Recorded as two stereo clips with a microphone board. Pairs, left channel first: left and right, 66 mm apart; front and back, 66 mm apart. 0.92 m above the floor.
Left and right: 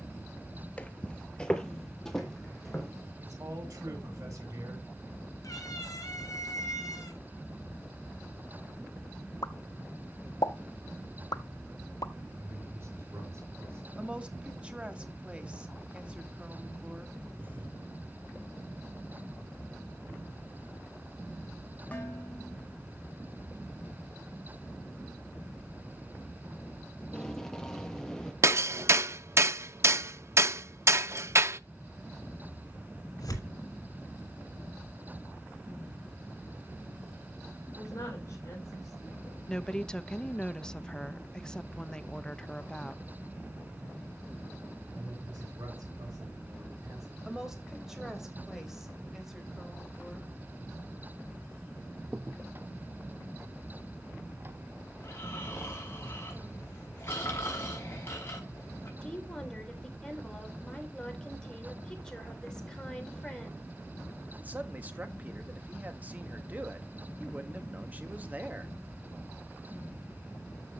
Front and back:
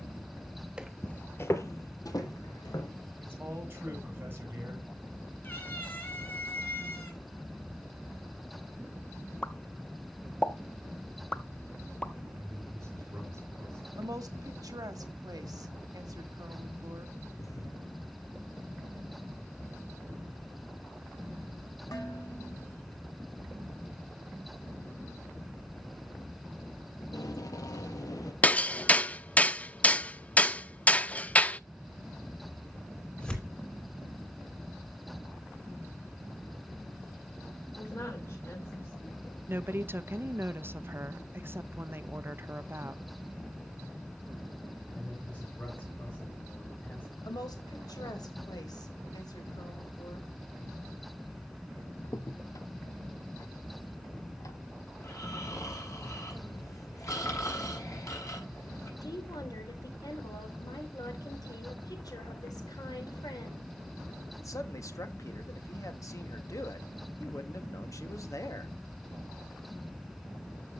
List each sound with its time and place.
0.8 s footsteps: 130° left, 0.9 m; by 2.9 s 5° left, 3 m
3.2 s a man speaking: 120° right, 7 m
5.4 s a cat meowing: 60° left, 5.5 m
9.4 s a pop: 75° left, 1.1 m
12.3 s a man speaking: 135° right, 7 m
14.0 s a woman speaking: 160° right, 1.7 m
17.3 s a thud: 30° right, 3 m
21.9 s dishes clattering: 25° left, 3 m
27.0 s tape being pulled: 10° left, 1.1 m
28.4 s hammering: 60° right, 0.5 m
33.2 s tearing paper: 75° left, 2.5 m
37.8 s a woman speaking: 50° left, 4 m
39.5 s a woman speaking: 160° left, 0.5 m
44.9 s a man speaking: 75° right, 4.5 m
47.2 s a woman speaking: 5° right, 3.5 m
52.0 s a crack: 35° right, 1.0 m
55.0 s snoring: 40° left, 6 m
59.0 s a woman speaking: 10° left, 3.5 m
64.4 s a man speaking: 25° right, 1.5 m